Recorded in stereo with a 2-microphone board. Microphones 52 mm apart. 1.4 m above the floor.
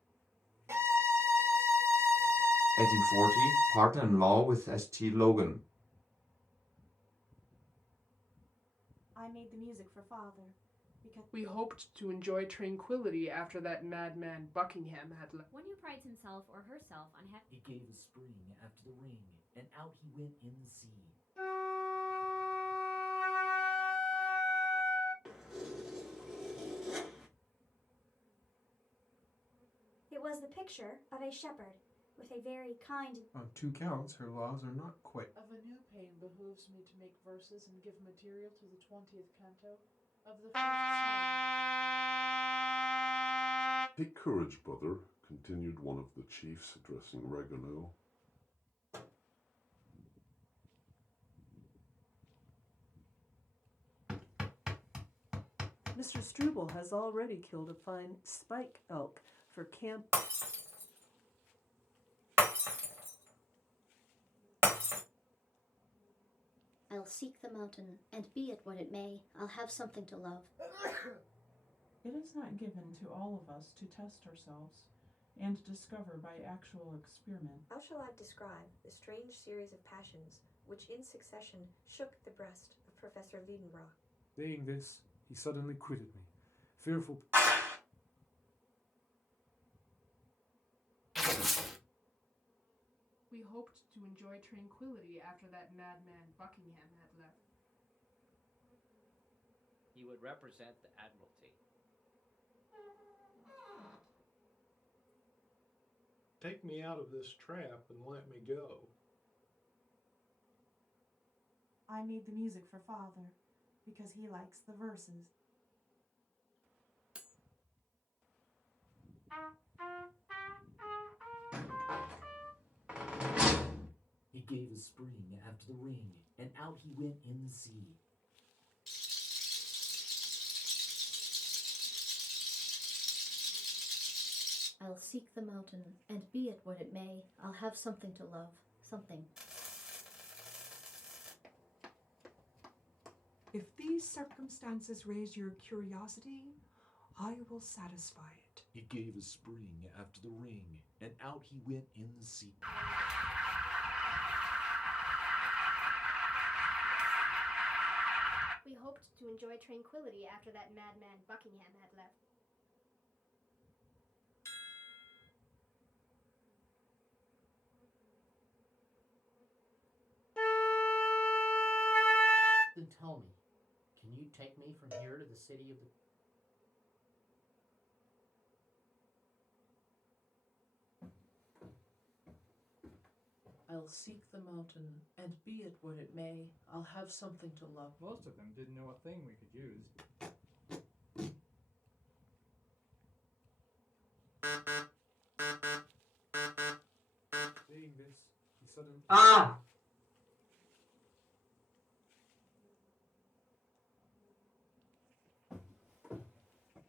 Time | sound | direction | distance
0.7 | a violin | 60° right (ahead or behind) | 0.5 m
2.8 | a man speaking | 80° right | 1.4 m
9.2 | a woman speaking | 30° right (ahead or behind) | 0.7 m
11.3 | a woman speaking | 20° right (ahead or behind) | 0.7 m
15.5 | a woman speaking | 35° right (ahead or behind) | 0.5 m
17.5 | a man speaking | 45° right (ahead or behind) | 1.1 m
21.4 | a flute | 15° left (ahead or behind) | 0.8 m
25.2 | keys jangling | 10° right (ahead or behind) | 0.7 m
30.1 | a woman speaking | centre (ahead or behind) | 0.9 m
33.3 | a man speaking | 65° left (ahead or behind) | 0.8 m
35.4 | a woman speaking | 75° right (ahead or behind) | 1.3 m
40.5 | a trumpet | 20° left (ahead or behind) | 0.5 m
44.0 | a man speaking | 60° left (ahead or behind) | 0.5 m
48.9 | a microwave | 65° right (ahead or behind) | 1.1 m
54.1 | hammering | 10° right (ahead or behind) | 1.6 m
56.0 | a woman speaking | 55° left (ahead or behind) | 0.5 m
60.1 | breaking glass | 55° right (ahead or behind) | 1.3 m
66.9 | a woman speaking | 15° left (ahead or behind) | 0.6 m
70.6 | a sneeze | 65° right (ahead or behind) | 0.9 m
72.0 | a woman speaking | 15° left (ahead or behind) | 1.0 m
77.7 | a woman speaking | 75° left (ahead or behind) | 0.9 m
84.4 | a man speaking | 60° left (ahead or behind) | 0.6 m
87.3 | a clap | 50° right (ahead or behind) | 1.3 m
91.2 | tearing paper | 5° right (ahead or behind) | 0.5 m
93.3 | a woman speaking | 10° right (ahead or behind) | 1.4 m
100.0 | a man speaking | 20° right (ahead or behind) | 0.6 m
102.7 | a squeak | 10° right (ahead or behind) | 1.7 m
106.4 | a man speaking | 5° left (ahead or behind) | 0.8 m
111.9 | a woman speaking | 70° right (ahead or behind) | 1.1 m
117.2 | cutlery clinking | 20° right (ahead or behind) | 0.5 m
119.3 | a trumpet | centre (ahead or behind) | 1.5 m
121.5 | a rattle | 20° right (ahead or behind) | 0.8 m
124.3 | a man speaking | 55° left (ahead or behind) | 0.8 m
128.9 | a rattle | centre (ahead or behind) | 1.5 m
134.8 | a woman speaking | 40° right (ahead or behind) | 0.7 m
139.4 | frying | 15° right (ahead or behind) | 1.1 m
141.4 | running footsteps | 5° right (ahead or behind) | 1.5 m
143.5 | a woman speaking | 20° left (ahead or behind) | 0.7 m
148.7 | a man speaking | 10° left (ahead or behind) | 0.5 m
152.6 | an alarm | 15° right (ahead or behind) | 0.5 m
158.7 | a woman speaking | 30° right (ahead or behind) | 0.8 m
164.4 | a chime | 65° left (ahead or behind) | 0.8 m
170.4 | a flute | 20° left (ahead or behind) | 0.5 m
172.8 | a man speaking | 75° right (ahead or behind) | 1.3 m
174.9 | a cowbell | 35° right (ahead or behind) | 0.9 m
181.0 | footsteps | 15° left (ahead or behind) | 1.4 m
183.7 | a woman speaking | 55° left (ahead or behind) | 1.0 m
188.0 | a man speaking | 60° right (ahead or behind) | 0.9 m
190.0 | tape being pulled | 10° left (ahead or behind) | 0.7 m
194.4 | an alarm | 50° right (ahead or behind) | 0.8 m
197.7 | a man speaking | 55° left (ahead or behind) | 0.9 m
199.1 | a scream | 75° right (ahead or behind) | 1.4 m
205.5 | footsteps | 5° right (ahead or behind) | 1.4 m